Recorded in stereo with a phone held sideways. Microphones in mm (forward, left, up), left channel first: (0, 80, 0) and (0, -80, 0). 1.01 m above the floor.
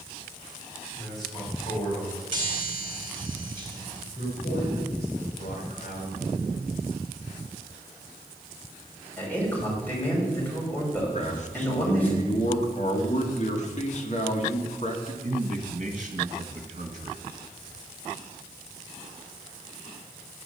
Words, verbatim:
Let's come forward over. Your point is the block At eight o'clock, they manned the twelve-oar boat, and the one in New York are worth their face value, correct indignation of the country.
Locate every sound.
0.9 s a man speaking: 25° left (ahead or behind), 5 m
2.3 s a chime: 30° right (ahead or behind), 2 m
4.2 s a man speaking: 70° left (ahead or behind), 3 m
9.2 s a man speaking: 10° left (ahead or behind), 4.5 m
11.1 s a man speaking: 45° left (ahead or behind), 1.6 m
15.2 s a man speaking: 50° right (ahead or behind), 1.7 m